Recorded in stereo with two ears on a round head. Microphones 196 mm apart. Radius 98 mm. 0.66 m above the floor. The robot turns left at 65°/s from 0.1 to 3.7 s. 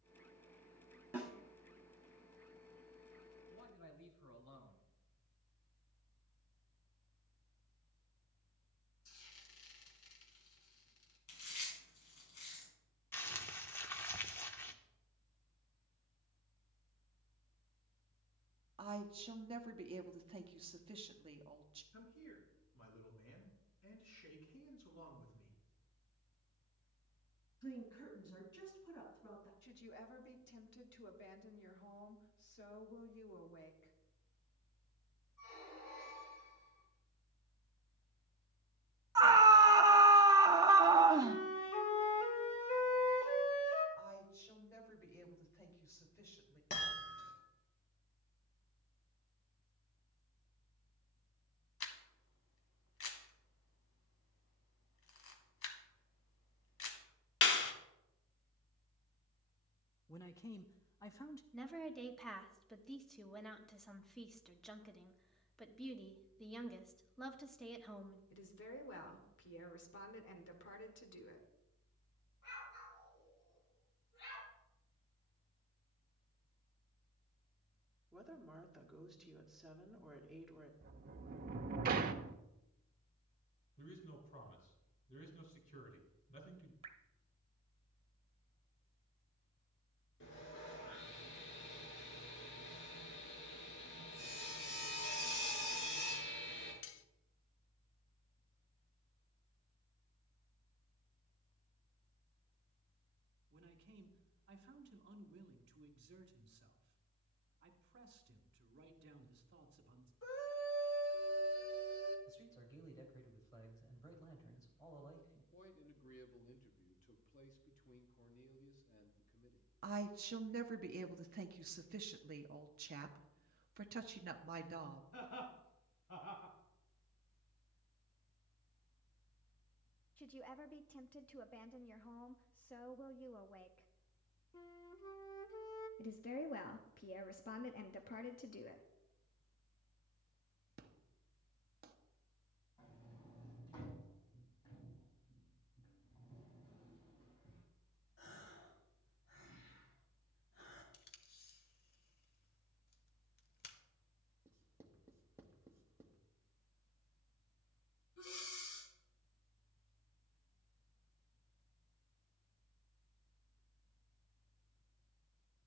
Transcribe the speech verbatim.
Why did I leave her alone? I shall never be able to thank you sufficiently, old ch- Come here, my little man, and shake hands along with me. Clean curtains are just put up throughout the. Should you ever be tempted to abandon your home, so will you awake. I shall never be able to thank you sufficiently. When I came, I found never a day passed but these two went out to some feast or junketing, but Beauty, the youngest, loved to stay at home. It is very well, Pierre responded and departed to do it. Whether Martha goes to you at seven or at eight or at... There is no promise. There is no security. Nothing to... When I came, I found him unwilling to exert himself. I pressed him to write down his thoughts upon... The streets are gaily decorated with flags and bright lanterns, all alighting. Quite an agreeable interview took place between Cornelius and the committee. I shall never be able to thank you sufficiently, old chap, for touching up my dog. Should you ever be tempted to abandon your home, so will you awake. It is very well, Pierre responded and departed to do it.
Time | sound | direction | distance
1.1 | a snare drum | 10° right (ahead or behind) | 1.7 m
3.5 | a man speaking | 65° left (ahead or behind) | 3 m
9.1 | frying | 70° left (ahead or behind) | 2.5 m
11.3 | chewing | 75° left (ahead or behind) | 5.5 m
13.1 | crumpling | 10° left (ahead or behind) | 0.7 m
18.8 | a woman speaking | 25° right (ahead or behind) | 1.1 m
21.9 | a man speaking | 70° left (ahead or behind) | 6 m
27.6 | a woman speaking | 20° left (ahead or behind) | 5.5 m
29.6 | a woman speaking | 55° left (ahead or behind) | 1.9 m
35.4 | a squeak | 80° left | 6.5 m
39.1 | a scream | 20° right (ahead or behind) | 0.8 m
41.2 | a flute | 30° left (ahead or behind) | 1.9 m
44.0 | a woman speaking | 15° left (ahead or behind) | 3 m
46.7 | a chime | 55° left (ahead or behind) | 3.5 m
51.8 | a camera shutter | 65° left (ahead or behind) | 1.6 m
57.4 | a clap | 55° left (ahead or behind) | 1.1 m
60.1 | a man speaking | 15° left (ahead or behind) | 0.6 m
61.5 | a woman speaking | centre (ahead or behind) | 1.0 m
68.3 | a woman speaking | 55° left (ahead or behind) | 1.6 m
72.4 | an explosion | 50° left (ahead or behind) | 4.5 m
78.1 | a woman speaking | centre (ahead or behind) | 1.3 m
80.8 | a sliding door | 40° right (ahead or behind) | 0.9 m
83.8 | a man speaking | 35° left (ahead or behind) | 3.5 m
86.8 | dripping | 25° right (ahead or behind) | 1.3 m
90.2 | sawing | 60° left (ahead or behind) | 5 m
96.8 | cutlery clinking | 60° left (ahead or behind) | 0.7 m
103.5 | a man speaking | 55° right (ahead or behind) | 1.7 m
110.2 | a scream | 60° left (ahead or behind) | 3 m
112.3 | a man speaking | 15° left (ahead or behind) | 3 m
115.5 | a man speaking | 35° left (ahead or behind) | 1.4 m
119.8 | a woman speaking | 45° right (ahead or behind) | 0.8 m
125.1 | laughter | 75° left (ahead or behind) | 4 m
130.2 | a woman speaking | 5° left (ahead or behind) | 0.6 m
134.5 | a flute | 15° left (ahead or behind) | 0.6 m
136.0 | a woman speaking | 40° left (ahead or behind) | 0.7 m
140.8 | an explosion | 45° right (ahead or behind) | 0.8 m
142.8 | a sliding door | 25° left (ahead or behind) | 5.5 m
148.2 | a gasp | 60° left (ahead or behind) | 2.5 m
150.9 | tape being pulled | 45° left (ahead or behind) | 1.1 m
154.4 | writing | 10° right (ahead or behind) | 1.0 m
158.2 | breathing | 70° left (ahead or behind) | 3 m